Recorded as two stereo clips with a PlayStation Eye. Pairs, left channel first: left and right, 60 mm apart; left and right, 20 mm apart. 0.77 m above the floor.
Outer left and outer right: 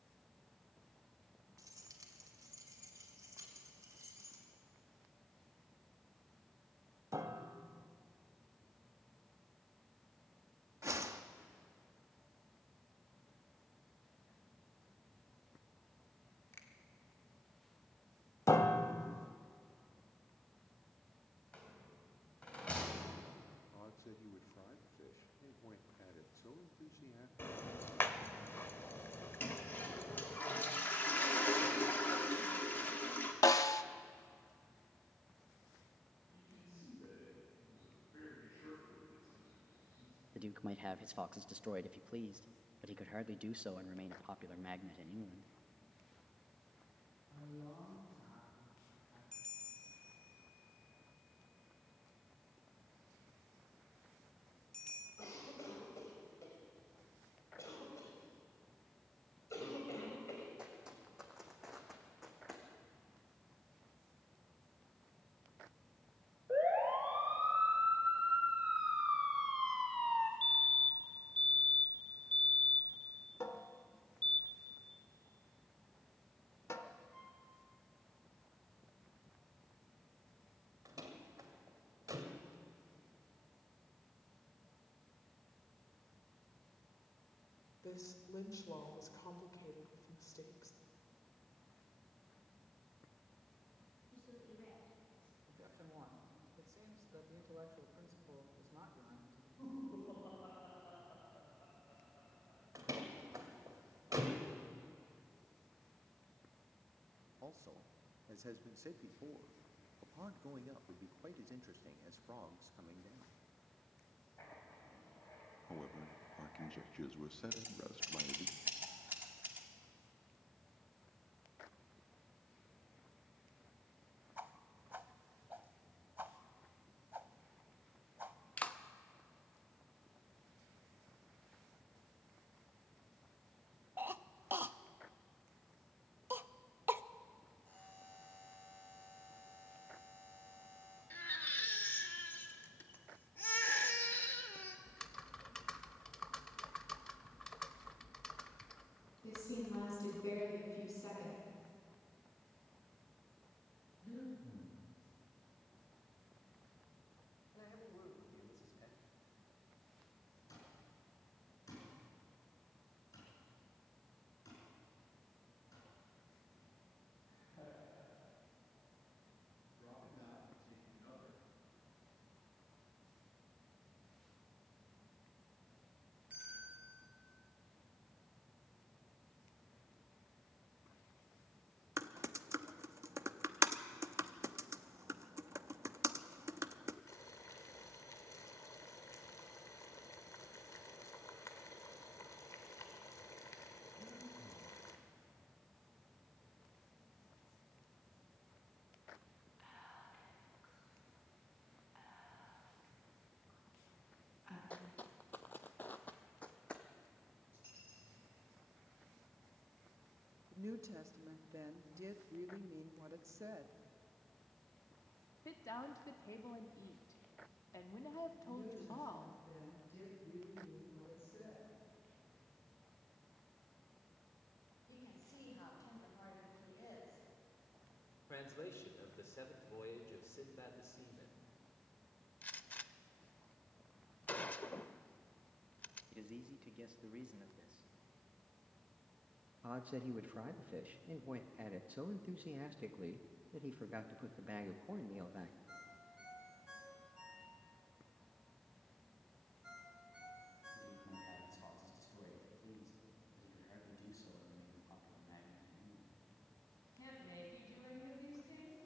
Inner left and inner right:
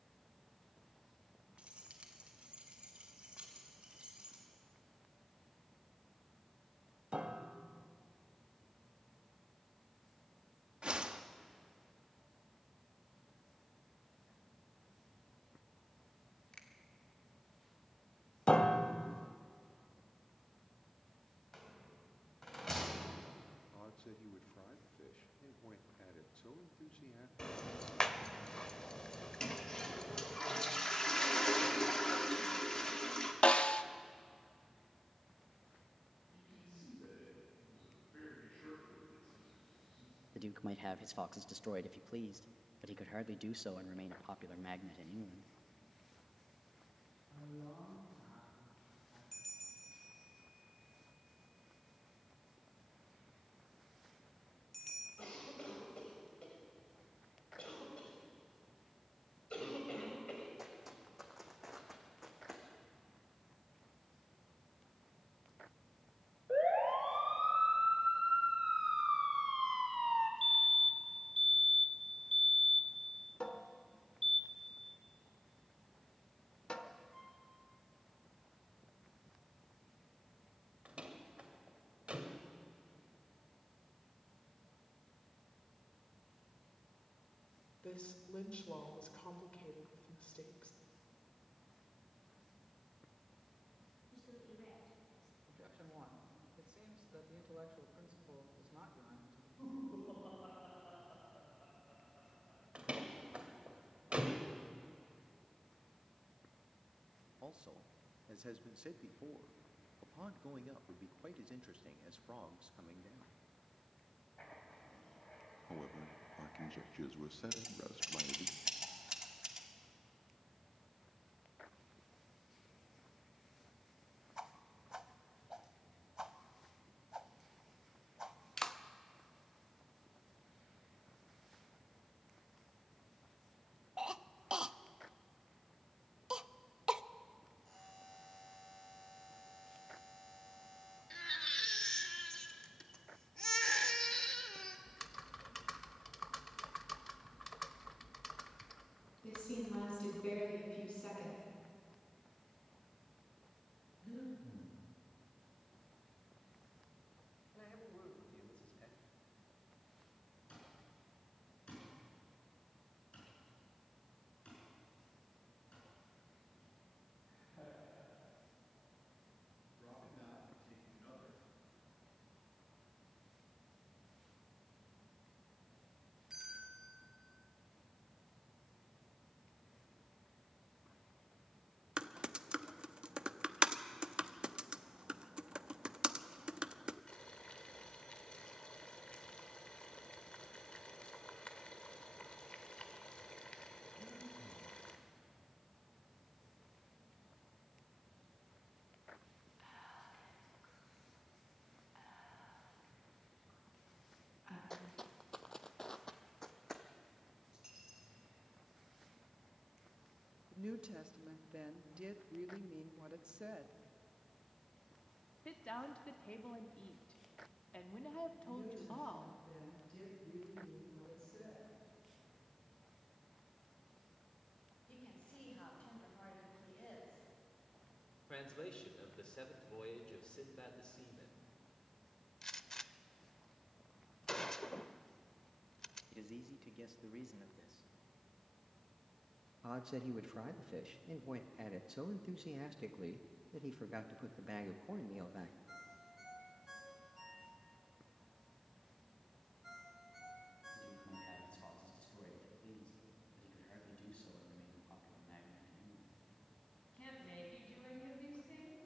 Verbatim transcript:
Said he would fry the fish. He went at it so enthusiastically. The Duke might have his foxes destroyed if he pleased, but he could hardly do so and remain a popular magnate in England. A long time. This lynch law was complicated with mistakes. You still erect? Objection one. It seems that the intellectual principle is not urine. Also, as has been said before, a pond going up would be quite as interesting as frogs coming down. However, our conjectures were set at rest by the... This scene lasted barely a few seconds. Mm-hmm. Can I have a word with you, Missus Hecht? Drop it now and take another. The New Testament, then, did really mean what it said. Sit down to the table and eat. And when I have told you all, then did really mean what it said. You can see how tender-hearted he is. Translation of the Seventh Voyage of Sinbad the Seaman. It is easy to guess the reason of this. Odd said he would fry the fish and went at it so enthusiastically that he forgot to put the bag of cornmeal back. The Duke might have his foxes destroyed if he pleased, but he could hardly do so and remain a popular magnate in England. Can't Maggie do any of these things?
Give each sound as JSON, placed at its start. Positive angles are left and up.
{"t": 1.6, "sound": "keys jangling", "side_deg": -85, "distance_m": 2.0}
{"t": 7.1, "sound": "a piano", "side_deg": -60, "distance_m": 1.0}
{"t": 10.8, "sound": "a whoosh", "side_deg": -55, "distance_m": 1.0}
{"t": 16.5, "sound": "a finger snap", "side_deg": 50, "distance_m": 1.6}
{"t": 18.5, "sound": "a piano", "side_deg": 55, "distance_m": 0.8}
{"t": 21.5, "sound": "a rattle", "side_deg": 20, "distance_m": 3.5}
{"t": 23.7, "sound": "a man speaking", "side_deg": 55, "distance_m": 1.1}
{"t": 27.4, "sound": "ticking", "side_deg": 40, "distance_m": 1.0}
{"t": 29.4, "sound": "a toilet flushing", "side_deg": 35, "distance_m": 1.7}
{"t": 33.4, "sound": "a snare drum", "side_deg": 65, "distance_m": 0.6}
{"t": 36.3, "sound": "a man speaking", "side_deg": 65, "distance_m": 10.0}
{"t": 40.4, "sound": "a man speaking", "side_deg": -20, "distance_m": 0.6}
{"t": 47.3, "sound": "a man speaking", "side_deg": 15, "distance_m": 5.0}
{"t": 49.3, "sound": "a bell", "side_deg": 10, "distance_m": 1.3}
{"t": 55.2, "sound": "a cough", "side_deg": 60, "distance_m": 4.5}
{"t": 60.6, "sound": "footsteps", "side_deg": -15, "distance_m": 2.5}
{"t": 66.5, "sound": "a siren", "side_deg": -35, "distance_m": 3.5}
{"t": 70.4, "sound": "a fire alarm", "side_deg": 20, "distance_m": 1.5}
{"t": 73.4, "sound": "a cupboard door", "side_deg": 50, "distance_m": 1.2}
{"t": 77.1, "sound": "a violin", "side_deg": 0, "distance_m": 4.0}
{"t": 80.8, "sound": "a door slam", "side_deg": -80, "distance_m": 2.0}
{"t": 87.8, "sound": "a woman speaking", "side_deg": 75, "distance_m": 2.0}
{"t": 94.1, "sound": "a woman speaking", "side_deg": 25, "distance_m": 10.0}
{"t": 95.5, "sound": "a man speaking", "side_deg": -65, "distance_m": 2.5}
{"t": 99.6, "sound": "laughter", "side_deg": 50, "distance_m": 4.5}
{"t": 102.8, "sound": "a door slam", "side_deg": -75, "distance_m": 2.0}
{"t": 107.4, "sound": "a man speaking", "side_deg": -55, "distance_m": 0.9}
{"t": 114.4, "sound": "writing", "side_deg": 50, "distance_m": 3.5}
{"t": 115.7, "sound": "a man speaking", "side_deg": 10, "distance_m": 0.9}
{"t": 117.5, "sound": "scissors", "side_deg": -35, "distance_m": 1.7}
{"t": 124.4, "sound": "a whoosh", "side_deg": -30, "distance_m": 0.6}
{"t": 128.6, "sound": "a clap", "side_deg": 25, "distance_m": 0.7}
{"t": 134.0, "sound": "a cough", "side_deg": -40, "distance_m": 0.6}
{"t": 137.7, "sound": "a buzzer", "side_deg": 25, "distance_m": 6.5}
{"t": 141.1, "sound": "a baby crying", "side_deg": 35, "distance_m": 1.3}
{"t": 144.9, "sound": "typing on a keyboard", "side_deg": 10, "distance_m": 0.8}
{"t": 149.2, "sound": "a woman speaking", "side_deg": 65, "distance_m": 8.5}
{"t": 154.0, "sound": "breathing", "side_deg": 25, "distance_m": 7.5}
{"t": 157.5, "sound": "a man speaking", "side_deg": 80, "distance_m": 3.0}
{"t": 160.5, "sound": "an alarm clock", "side_deg": 75, "distance_m": 6.5}
{"t": 167.3, "sound": "laughter", "side_deg": 75, "distance_m": 4.5}
{"t": 169.8, "sound": "a man speaking", "side_deg": 80, "distance_m": 9.0}
{"t": 176.3, "sound": "a bell", "side_deg": -25, "distance_m": 6.0}
{"t": 182.0, "sound": "typing on a keyboard", "side_deg": -55, "distance_m": 0.6}
{"t": 187.1, "sound": "boiling", "side_deg": 65, "distance_m": 1.6}
{"t": 194.0, "sound": "breathing", "side_deg": -10, "distance_m": 2.5}
{"t": 199.6, "sound": "whispering", "side_deg": 10, "distance_m": 9.0}
{"t": 204.7, "sound": "footsteps", "side_deg": 25, "distance_m": 1.2}
{"t": 207.5, "sound": "a dropped coin", "side_deg": -30, "distance_m": 5.0}
{"t": 210.5, "sound": "a woman speaking", "side_deg": -60, "distance_m": 1.1}
{"t": 215.4, "sound": "a woman speaking", "side_deg": 65, "distance_m": 1.2}
{"t": 218.4, "sound": "a woman speaking", "side_deg": 40, "distance_m": 9.0}
{"t": 224.9, "sound": "a woman speaking", "side_deg": 75, "distance_m": 5.5}
{"t": 228.3, "sound": "a man speaking", "side_deg": 50, "distance_m": 2.5}
{"t": 232.4, "sound": "a gunshot", "side_deg": 30, "distance_m": 0.5}
{"t": 236.1, "sound": "a man speaking", "side_deg": -20, "distance_m": 1.2}
{"t": 239.6, "sound": "a man speaking", "side_deg": -25, "distance_m": 1.0}
{"t": 245.7, "sound": "a ringtone", "side_deg": -10, "distance_m": 5.5}
{"t": 250.8, "sound": "a man speaking", "side_deg": 70, "distance_m": 4.5}
{"t": 256.9, "sound": "a woman speaking", "side_deg": 75, "distance_m": 5.5}